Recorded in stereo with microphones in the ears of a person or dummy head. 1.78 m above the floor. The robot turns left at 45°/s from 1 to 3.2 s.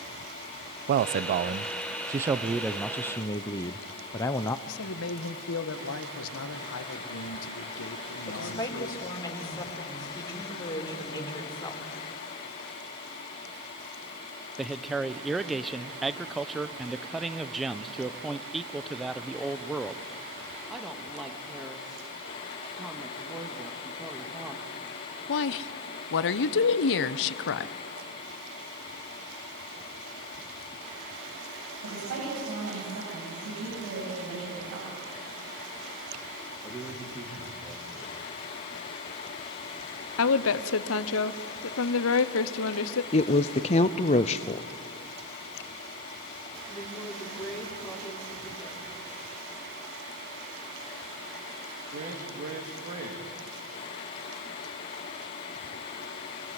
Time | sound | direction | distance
0.9 | a man speaking | 105° right | 0.6 m
4.7 | a man speaking | 70° left (ahead or behind) | 1.5 m
8.3 | a woman speaking | 15° left (ahead or behind) | 5 m
14.6 | a man speaking | centre (ahead or behind) | 0.9 m
20.7 | a woman speaking | 5° right (ahead or behind) | 1.9 m
25.3 | a woman speaking | 55° left (ahead or behind) | 0.8 m
31.8 | a woman speaking | 75° right (ahead or behind) | 9 m
36.6 | a man speaking | 5° right (ahead or behind) | 2.5 m
40.2 | a woman speaking | 70° left (ahead or behind) | 1.0 m
43.1 | a woman speaking | 30° left (ahead or behind) | 0.7 m
46.7 | a woman speaking | 5° left (ahead or behind) | 4 m
51.9 | a man speaking | 45° right (ahead or behind) | 3 m